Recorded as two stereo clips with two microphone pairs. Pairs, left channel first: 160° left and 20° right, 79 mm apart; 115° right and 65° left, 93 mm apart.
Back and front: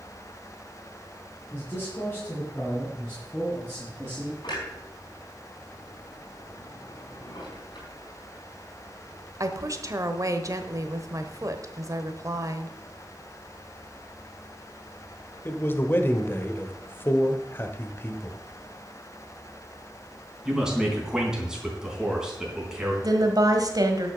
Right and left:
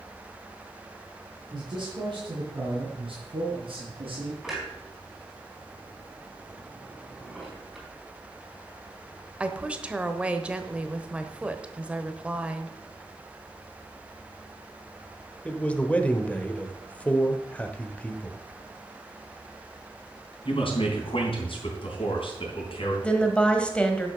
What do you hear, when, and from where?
1.5 s a man speaking: 105° left, 4.5 m; by 4.3 s 50° left, 3.5 m
4.4 s a clunk: 150° left, 4.5 m
9.4 s a woman speaking: 15° right, 1.1 m
15.4 s a man speaking: 175° right, 1.1 m
20.4 s a man speaking: 100° right, 3.5 m
23.0 s a woman speaking: 40° right, 1.7 m